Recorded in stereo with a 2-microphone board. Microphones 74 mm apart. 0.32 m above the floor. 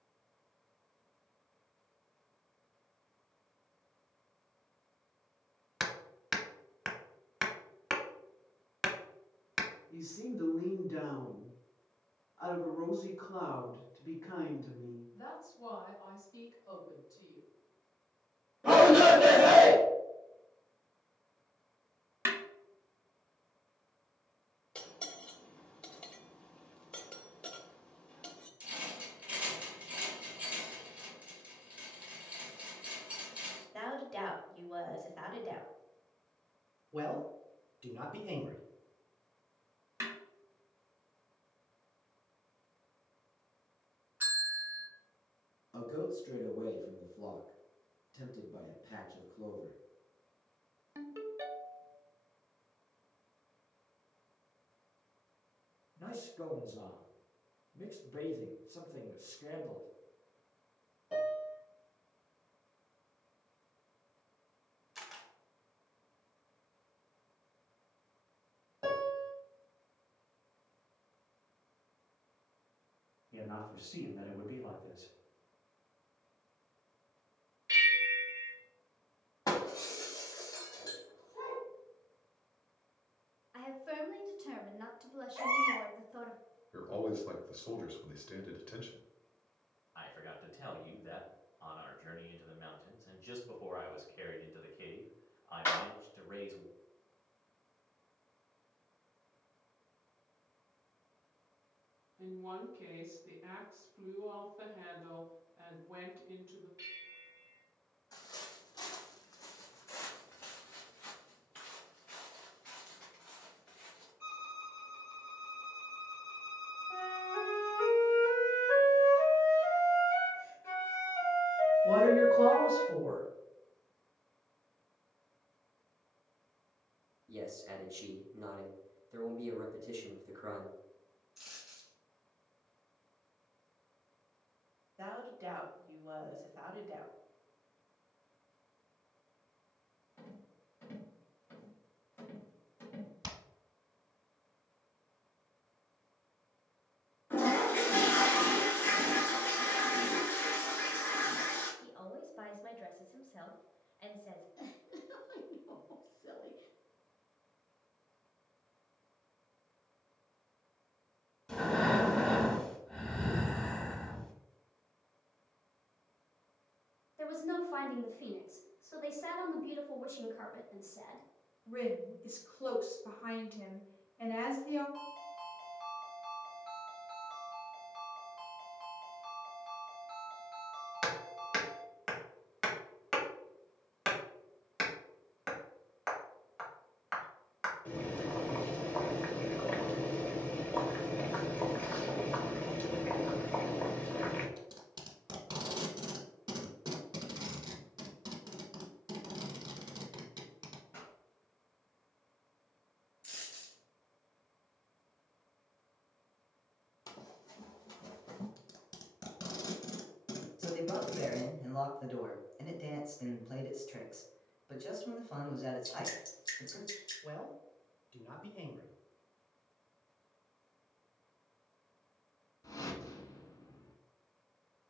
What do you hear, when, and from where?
5.8 s hammering: 5° right (ahead or behind), 0.7 m
9.9 s a woman speaking: 40° left (ahead or behind), 1.9 m
15.1 s a woman speaking: 50° left (ahead or behind), 2 m
18.6 s a shout: 10° right (ahead or behind), 1.2 m
22.2 s a snare drum: 35° right (ahead or behind), 0.6 m
24.8 s cutlery clinking: 15° left (ahead or behind), 0.5 m
28.6 s a rattle: 20° right (ahead or behind), 0.8 m
33.7 s a woman speaking: 5° left (ahead or behind), 1.1 m
36.9 s a man speaking: 20° right (ahead or behind), 0.9 m
40.0 s a snare drum: 40° right (ahead or behind), 0.9 m
44.2 s a bell: 25° right (ahead or behind), 1.2 m
45.7 s a man speaking: 60° left (ahead or behind), 2.0 m
51.0 s a ringtone: 40° right (ahead or behind), 0.5 m
56.0 s a man speaking: 30° left (ahead or behind), 1.6 m
61.1 s a piano: 10° right (ahead or behind), 2 m
65.0 s a camera shutter: 5° right (ahead or behind), 0.9 m
68.8 s a piano: 55° right (ahead or behind), 1.1 m
73.3 s a man speaking: 50° left (ahead or behind), 2.0 m
77.7 s a bell: 50° right (ahead or behind), 1.2 m
79.5 s breaking glass: 55° left (ahead or behind), 1.0 m
83.5 s a woman speaking: 10° right (ahead or behind), 0.9 m
85.3 s a baby crying: 30° right (ahead or behind), 1.7 m
86.7 s a man speaking: 15° left (ahead or behind), 1.0 m
90.0 s a man speaking: 40° left (ahead or behind), 1.7 m
95.7 s a clap: 30° left (ahead or behind), 2 m
102.2 s a woman speaking: 35° right (ahead or behind), 1.9 m
106.8 s a bell: 45° right (ahead or behind), 0.7 m
108.1 s footsteps: 60° left (ahead or behind), 0.8 m; by 114.1 s 10° left (ahead or behind), 3 m
114.2 s a violin: 25° right (ahead or behind), 1.3 m
116.9 s a flute: 35° left (ahead or behind), 1.2 m
121.8 s a woman speaking: 30° right (ahead or behind), 1.6 m
127.3 s a man speaking: 45° right (ahead or behind), 1.2 m
131.4 s a dropped coin: 5° right (ahead or behind), 1.4 m
135.0 s a woman speaking: 40° right (ahead or behind), 1.3 m
140.2 s a rattle: 30° left (ahead or behind), 1.5 m
143.2 s hammering: 60° right (ahead or behind), 0.6 m
147.3 s a toilet flushing: 25° left (ahead or behind), 0.8 m
151.8 s a woman speaking: 20° left (ahead or behind), 0.9 m
154.6 s a giggle: 60° left (ahead or behind), 0.8 m
161.5 s breathing: 5° left (ahead or behind), 0.5 m
167.2 s a woman speaking: 35° left (ahead or behind), 1.1 m
171.7 s a woman speaking: 25° left (ahead or behind), 1.1 m
174.9 s a ringtone: centre (ahead or behind), 1.5 m
181.0 s hammering: 5° left (ahead or behind), 1.4 m
187.8 s boiling: 20° left (ahead or behind), 0.7 m
194.6 s tape being pulled: 75° right (ahead or behind), 0.7 m
200.9 s a pop: 30° left (ahead or behind), 1.7 m
203.2 s a dropped coin: 15° left (ahead or behind), 1.4 m
207.1 s running footsteps: 60° left (ahead or behind), 0.6 m; by 208.5 s 65° left (ahead or behind), 2 m
208.6 s tape being pulled: 65° left (ahead or behind), 0.7 m
210.6 s a man speaking: 5° left (ahead or behind), 1.1 m
215.8 s dripping: 75° left (ahead or behind), 1.7 m
217.2 s a man speaking: 20° left (ahead or behind), 0.9 m
222.6 s a whoosh: 50° left (ahead or behind), 0.6 m